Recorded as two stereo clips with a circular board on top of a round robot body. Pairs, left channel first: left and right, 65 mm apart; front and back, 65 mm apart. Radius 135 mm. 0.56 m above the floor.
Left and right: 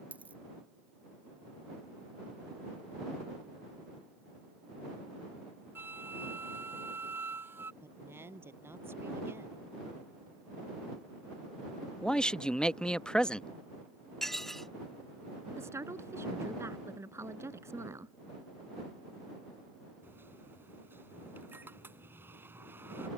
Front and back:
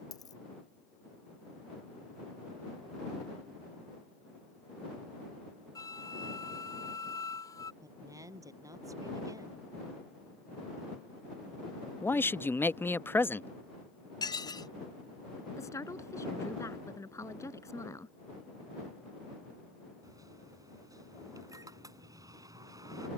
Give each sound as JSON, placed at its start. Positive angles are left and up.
{"t": 0.1, "sound": "a dropped coin", "azimuth_deg": -25}
{"t": 5.8, "sound": "a flute", "azimuth_deg": -35}
{"t": 7.8, "sound": "a woman speaking", "azimuth_deg": -145}
{"t": 12.0, "sound": "a man speaking", "azimuth_deg": 20}
{"t": 14.2, "sound": "dishes clattering", "azimuth_deg": 5}
{"t": 15.6, "sound": "a woman speaking", "azimuth_deg": -45}
{"t": 20.0, "sound": "a microwave", "azimuth_deg": -150}